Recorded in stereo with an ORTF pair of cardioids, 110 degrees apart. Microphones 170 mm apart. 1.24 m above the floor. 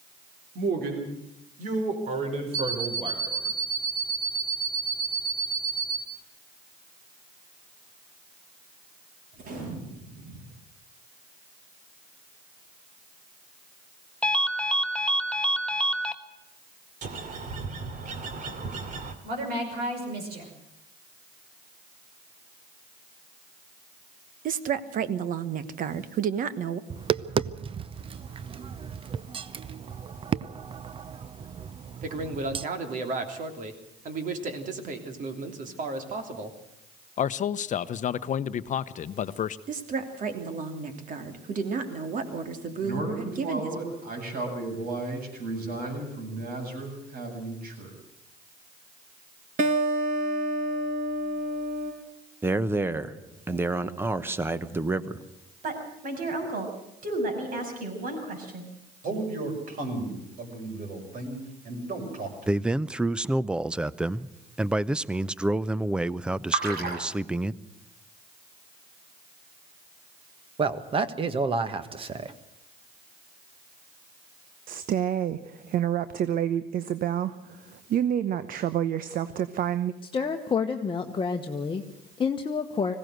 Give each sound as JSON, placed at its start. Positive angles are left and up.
{"t": 0.6, "sound": "a man speaking", "azimuth_deg": -70, "distance_m": 3.0}
{"t": 2.5, "sound": "an alarm clock", "azimuth_deg": -25, "distance_m": 5.5}
{"t": 9.3, "sound": "a gunshot", "azimuth_deg": -60, "distance_m": 7.5}
{"t": 14.2, "sound": "a ringtone", "azimuth_deg": 5, "distance_m": 1.2}
{"t": 17.0, "sound": "a bird", "azimuth_deg": -50, "distance_m": 2.5}
{"t": 19.2, "sound": "a woman speaking", "azimuth_deg": -65, "distance_m": 6.0}
{"t": 24.4, "sound": "a woman speaking", "azimuth_deg": -55, "distance_m": 1.3}
{"t": 26.9, "sound": "tapping", "azimuth_deg": -35, "distance_m": 0.6}
{"t": 32.0, "sound": "a man speaking", "azimuth_deg": -50, "distance_m": 3.0}
{"t": 37.2, "sound": "a man speaking", "azimuth_deg": 50, "distance_m": 0.8}
{"t": 39.7, "sound": "a woman speaking", "azimuth_deg": -50, "distance_m": 3.0}
{"t": 42.8, "sound": "a man speaking", "azimuth_deg": -60, "distance_m": 8.0}
{"t": 49.6, "sound": "a guitar", "azimuth_deg": -50, "distance_m": 6.5}
{"t": 52.4, "sound": "a man speaking", "azimuth_deg": -15, "distance_m": 1.1}
{"t": 55.6, "sound": "a woman speaking", "azimuth_deg": -55, "distance_m": 6.5}
{"t": 59.0, "sound": "a man speaking", "azimuth_deg": -55, "distance_m": 7.0}
{"t": 62.5, "sound": "a man speaking", "azimuth_deg": -5, "distance_m": 0.6}
{"t": 66.5, "sound": "a splash", "azimuth_deg": -65, "distance_m": 3.0}
{"t": 70.6, "sound": "a man speaking", "azimuth_deg": -30, "distance_m": 1.4}
{"t": 74.7, "sound": "a woman speaking", "azimuth_deg": -55, "distance_m": 0.9}
{"t": 80.0, "sound": "a woman speaking", "azimuth_deg": 30, "distance_m": 1.1}